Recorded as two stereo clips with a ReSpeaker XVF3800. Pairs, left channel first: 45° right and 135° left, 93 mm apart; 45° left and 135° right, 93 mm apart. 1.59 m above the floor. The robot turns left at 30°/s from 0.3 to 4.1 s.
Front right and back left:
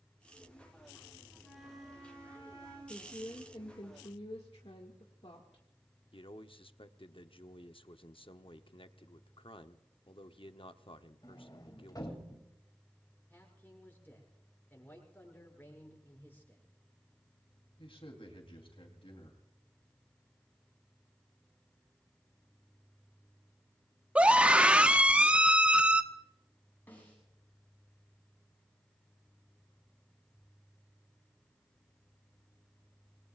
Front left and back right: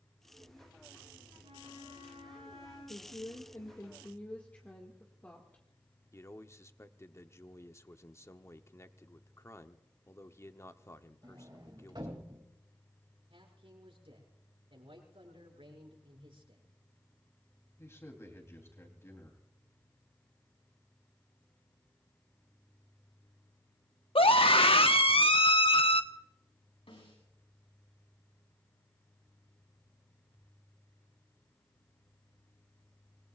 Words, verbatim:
Coherent and continuous trend of thought. He had always suspected that Julius was in some way connected with the crime, although he had not thought him personally guilty. Half-King was dead, and White Thunder reigned in his stead. They said they had just had dinner.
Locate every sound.
1.4 s a flute: 130° right, 9 m; by 2.8 s 175° right, 9 m
2.9 s a woman speaking: 10° left, 1.9 m; by 5.6 s 30° right, 1.9 m
6.1 s a man speaking: 15° right, 0.8 m
11.2 s a sliding door: 95° right, 2.5 m
13.3 s a man speaking: 115° right, 6.5 m
17.8 s a man speaking: 15° right, 3.5 m
24.1 s a scream: 60° left, 1.1 m
26.9 s a snare drum: 25° left, 8 m